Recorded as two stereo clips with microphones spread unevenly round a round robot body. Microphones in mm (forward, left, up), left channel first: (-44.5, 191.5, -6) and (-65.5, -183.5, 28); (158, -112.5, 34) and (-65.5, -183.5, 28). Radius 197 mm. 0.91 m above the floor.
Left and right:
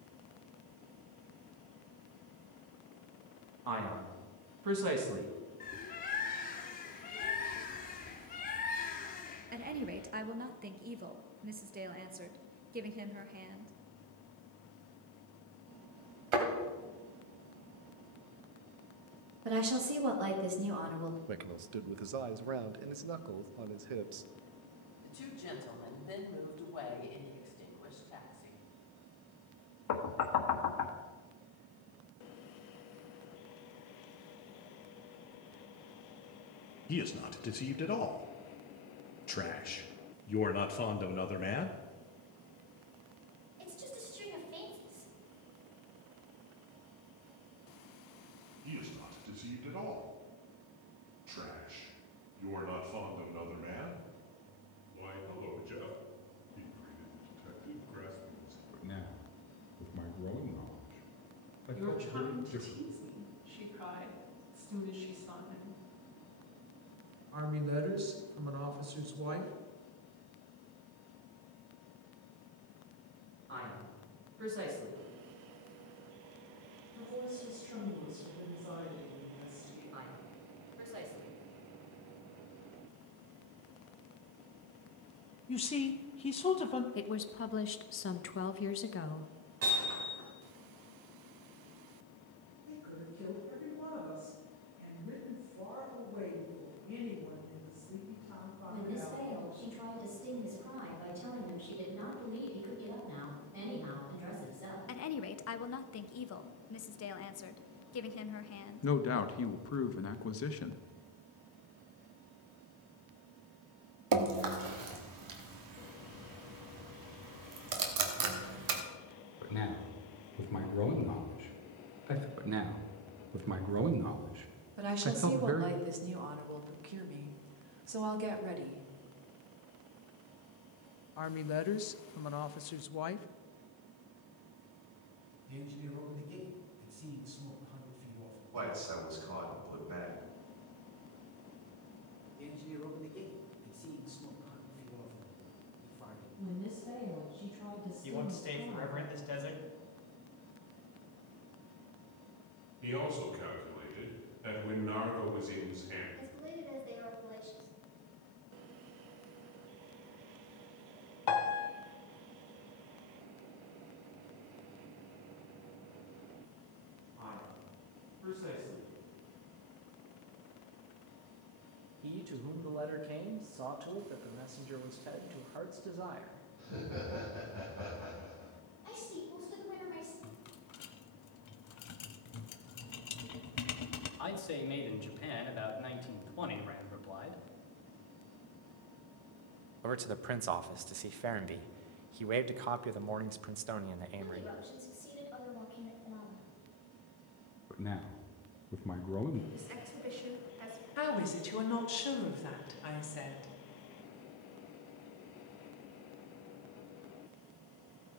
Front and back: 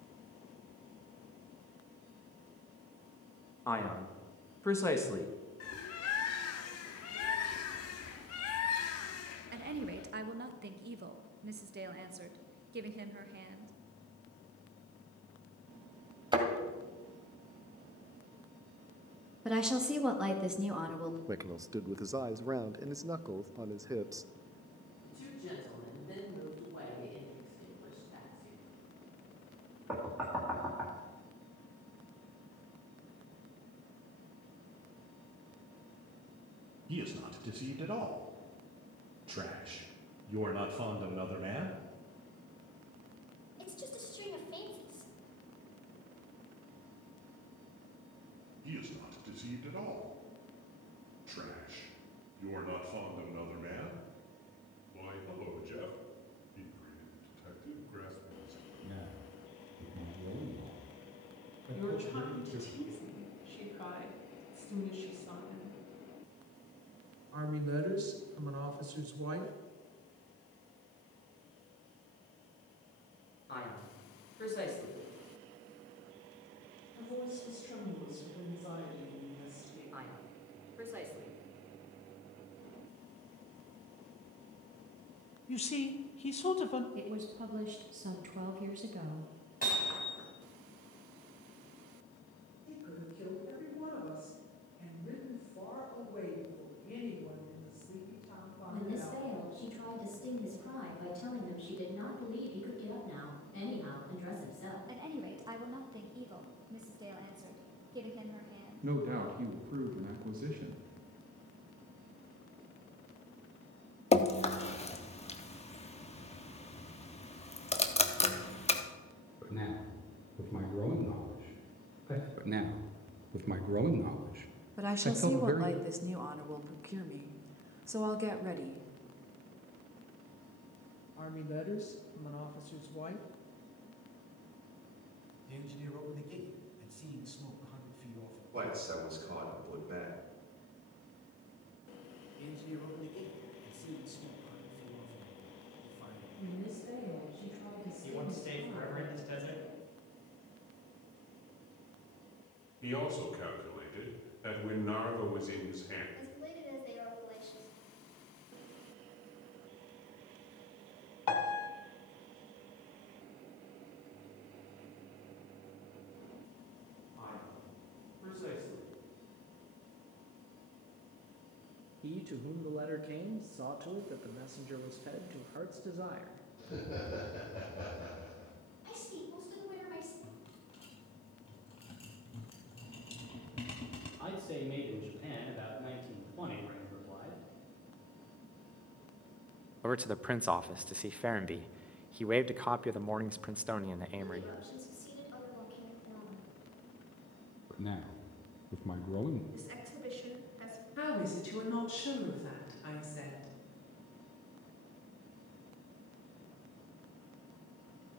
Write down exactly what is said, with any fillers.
Ion. Precisely. At any rate, I will not think evil, Missus Dale answered, giving him her hand. But I shall see what light this new honor will... Reginald stood with his eyes round and his knuckles on his hips. The two gentlemen then moved away in the extinguished taxi. He is not deceived at all. Trash. You're not fond of another man? It's just a string of fancies. He is not deceived at all. Trash. You're not fond of another man? Why, hello, Jeff. He greeted the detective, grasping his hand. No, it can't be any more. You're trying to tease me, she cried, as soon as she saw him. Army letters from an officer's wife? Ion. Precisely. Her voice was tremulous with anxiety and investigation. Ion. Precisely. You see, he sort of un- It was published some twelve years ago. They could have killed every one of us and ridden far away before anyone in the sleepy town found out. When this failed, she tried to sting his pride by telling him she did not believe he could get up now, anyhow, and dress himself. At any rate, I will not think evil, Missus Dale answered, giving him her hand. No doubt he will prove an acquisition. But now, with my growing knowledge, I th- but now, with my growing knowledge, But I shall I see what very... light this new honor will procure me, so I'll get ready. Army letters from an officer's wife? The engineer opened the gate and seeing smoke a hundred feet off. Lights that was caught and put back. The engineer opened the gate and seeing smoke a hundred feet off. When this failed, she tried to see. You want to stay forever in this desert? He also calculated that when Narva was in his hand. As related as they are fallacious. Precisely. He to whom the letter came saw to it that the messenger was fed to heart's desire. I see most of the way to my... I'd say made in Japan about nineteen twenty, Rain replied. Over to the Prince office to see Ferrenby. He waved a copy of the morning's Princetonian to Amory. But now, with my growing... This expedition has... How is it you are not sure of that, I said.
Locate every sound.
3.7 s a man speaking: 60° right, 1.6 m
5.6 s a bird: 15° left, 0.7 m
9.5 s a woman speaking: 155° right, 1.0 m
16.3 s a thud: 90° right, 2.5 m
19.4 s a woman speaking: 75° right, 1.8 m
21.3 s a man speaking: 85° right, 0.7 m
25.0 s a woman speaking: 70° left, 2.5 m
29.9 s knocking: 110° left, 1.6 m
36.9 s a man speaking: 135° left, 0.8 m
43.6 s a woman speaking: 55° right, 4 m
48.6 s a man speaking: 130° right, 1.7 m
54.9 s a man speaking: 30° right, 6.5 m
58.7 s a man speaking: 140° left, 1.7 m
61.7 s a woman speaking: 45° right, 7 m
67.3 s a woman speaking: 145° right, 2.5 m
73.5 s a man speaking: 30° right, 5 m
77.0 s a woman speaking: 35° right, 5 m
79.9 s a man speaking: 80° right, 3.5 m
85.5 s a woman speaking: 45° left, 0.8 m
87.0 s a woman speaking: 135° left, 1.0 m
89.6 s hammering: 35° right, 6 m
92.7 s a woman speaking: 35° right, 5.5 m
98.7 s a woman speaking: 10° right, 6.5 m
104.9 s a woman speaking: 125° left, 0.9 m
108.8 s a man speaking: 140° left, 1.0 m
114.1 s dripping: 50° right, 1.3 m
119.4 s a man speaking: 100° left, 2.5 m
122.4 s a man speaking: 135° right, 1.1 m
124.8 s a woman speaking: 85° right, 1.8 m
131.2 s a woman speaking: 80° left, 0.6 m
135.5 s a man speaking: 70° right, 6 m
138.5 s a man speaking: 115° right, 4 m
142.4 s a man speaking: straight ahead, 3 m
146.4 s a woman speaking: 15° right, 6 m
148.0 s a man speaking: 45° left, 3 m
152.8 s a man speaking: 60° right, 6 m
156.2 s a woman speaking: 30° right, 6 m
161.3 s a piano: 35° left, 1.3 m
167.2 s a man speaking: 45° right, 7 m
172.0 s a man speaking: 115° right, 1.1 m
176.6 s laughter: 40° right, 5 m
178.8 s a woman speaking: 5° left, 6 m
180.2 s a rattle: 75° left, 0.8 m
184.2 s a man speaking: 95° left, 2 m
189.8 s a man speaking: 75° right, 0.7 m
194.2 s a woman speaking: 5° left, 4.5 m
197.7 s a man speaking: 30° left, 0.7 m
199.5 s a woman speaking: 130° right, 4 m
201.0 s a woman speaking: 65° left, 2 m